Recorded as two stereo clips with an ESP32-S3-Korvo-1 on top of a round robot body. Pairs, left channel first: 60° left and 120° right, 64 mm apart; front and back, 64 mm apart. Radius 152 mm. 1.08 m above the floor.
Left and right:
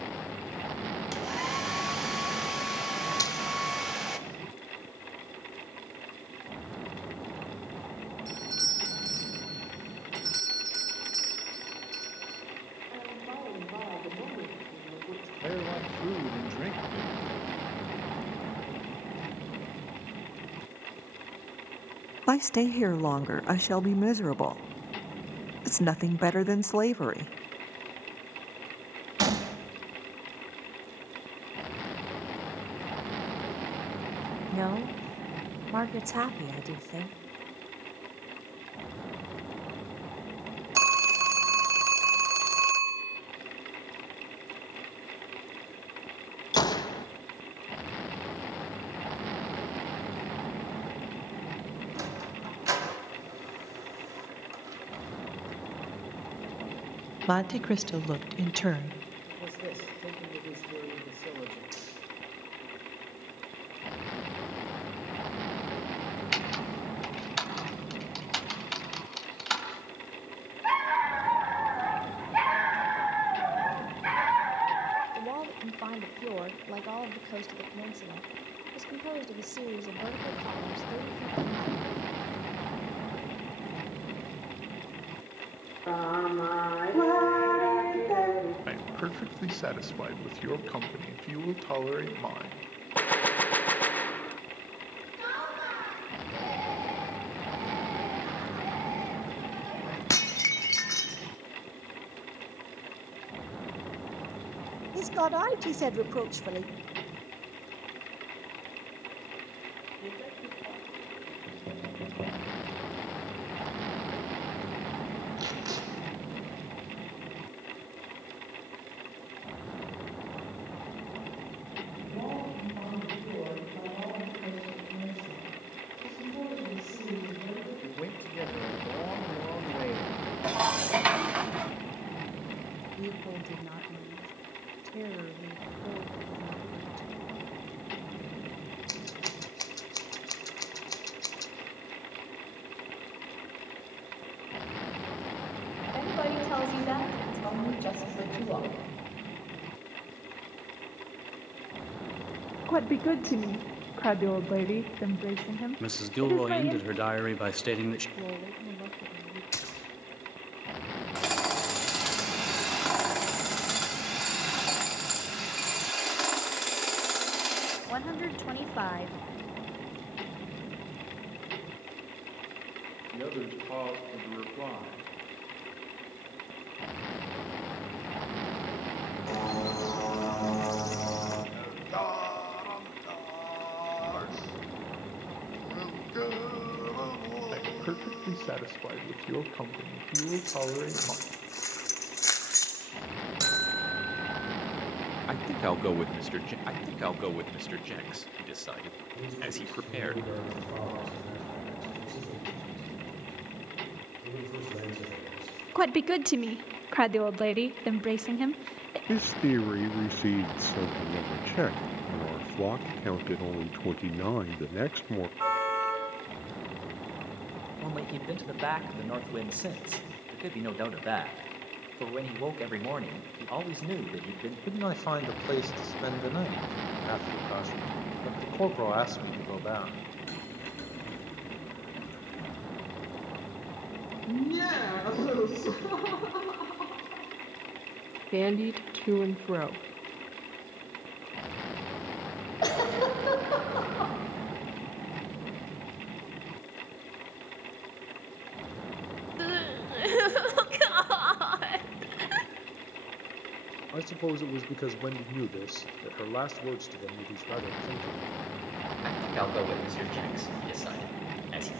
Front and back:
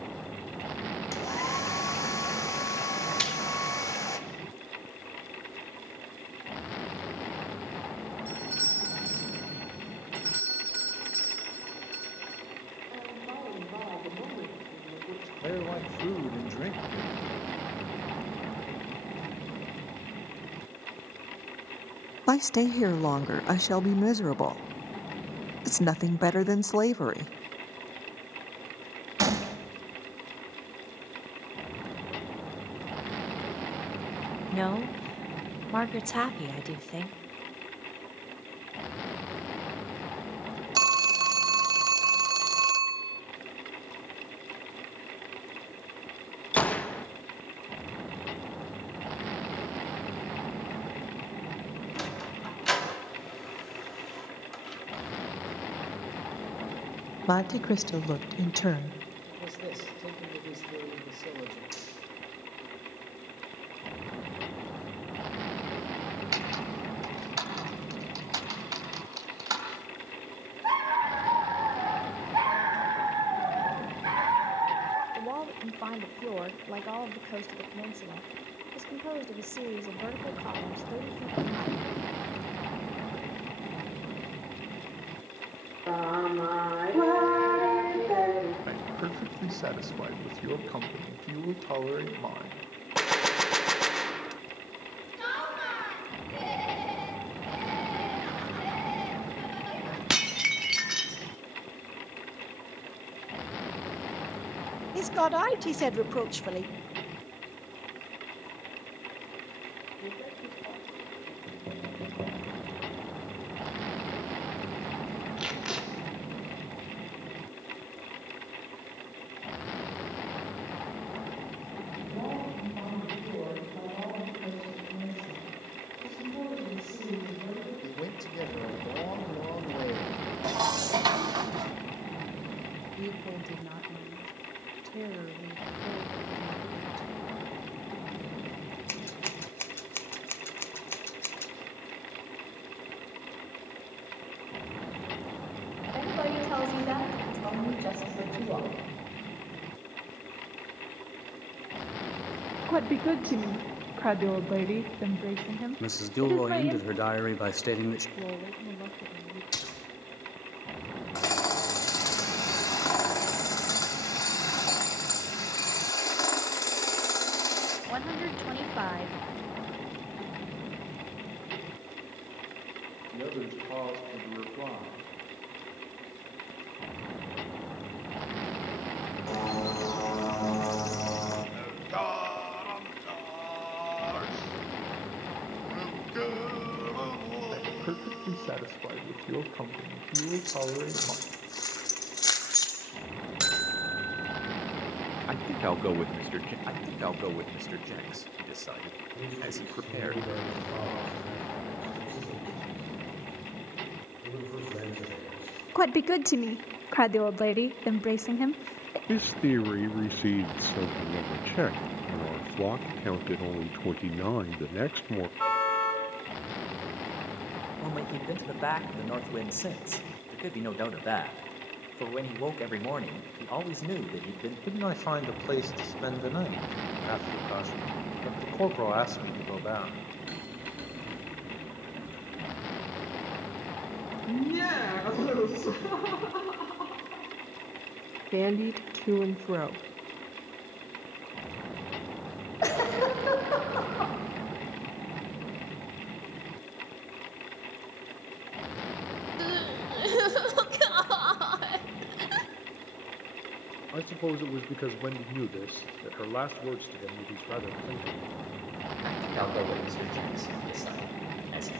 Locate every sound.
1.1 s a hair dryer: 35° right, 2.5 m
3.2 s a splash: 75° left, 1.0 m
8.3 s a doorbell: 130° right, 2 m
12.9 s a woman speaking: 160° right, 3 m
15.4 s a man speaking: 45° right, 1.4 m
22.3 s a woman speaking: 15° left, 0.5 m
29.2 s a gunshot: 145° right, 1.2 m
34.5 s a woman speaking: 80° right, 0.8 m
40.8 s a phone ringing: 165° right, 0.5 m
46.5 s a gunshot: 70° left, 0.7 m
51.9 s a sliding door: 85° right, 2.5 m
57.3 s a woman speaking: 25° right, 0.8 m
59.3 s a man speaking: 175° right, 2.5 m
61.7 s a dropped coin: 95° right, 6 m
66.3 s typing on a keyboard: 145° left, 2.5 m
70.6 s a dog barking: 165° left, 1.7 m
75.2 s a woman speaking: 130° right, 1.0 m
81.4 s knocking: 55° right, 1.3 m
85.9 s singing: 110° left, 0.9 m
88.7 s a man speaking: 155° left, 1.0 m
93.0 s a gunshot: 100° left, 0.7 m
95.2 s laughter: 85° right, 7.5 m
100.1 s dishes clattering: 100° left, 2.0 m
105.0 s a woman speaking: 90° right, 0.6 m
110.0 s a man speaking: 45° right, 3.5 m
111.5 s knocking: 145° right, 3 m
115.4 s tape being pulled: 105° right, 3.5 m
122.0 s a woman speaking: 125° right, 10 m
127.8 s a man speaking: 5° right, 2.5 m
130.4 s dishes clattering: 170° left, 0.5 m
132.9 s a woman speaking: 160° right, 1.6 m
138.9 s scissors: 50° left, 1.5 m
145.8 s a woman speaking: 120° left, 5.5 m
152.7 s a woman speaking: 115° left, 0.8 m
155.8 s a man speaking: 20° right, 0.9 m
158.2 s a woman speaking: 50° right, 1.2 m
159.5 s a splash: 15° left, 2.5 m
161.2 s hammering: 35° right, 2.5 m
167.9 s a woman speaking: 115° left, 0.9 m
173.1 s a man speaking: 170° left, 2.5 m
179.3 s a bird: 30° left, 1.2 m
181.6 s singing: 85° left, 1.9 m
187.5 s a man speaking: 145° left, 1.1 m
190.2 s keys jangling: 20° left, 2.5 m
193.4 s a buzzer: 105° right, 6 m
195.3 s a man speaking: 145° left, 0.7 m
196.7 s a man speaking: 160° left, 1.2 m
199.2 s a man speaking: 120° right, 4.5 m
205.8 s a woman speaking: 45° right, 0.6 m
209.1 s a man speaking: 35° left, 0.5 m
215.4 s a car horn: 70° right, 5.5 m
217.8 s a man speaking: 55° right, 1.6 m
224.7 s a man speaking: 35° left, 1.3 m
230.3 s a bell: 115° left, 2.5 m
234.3 s laughter: 50° left, 1.6 m
238.3 s a woman speaking: 170° right, 0.8 m
242.6 s a giggle: 45° left, 1.7 m
249.4 s crying: straight behind, 0.7 m
253.9 s a man speaking: 60° left, 0.8 m
259.0 s a man speaking: 160° left, 4.5 m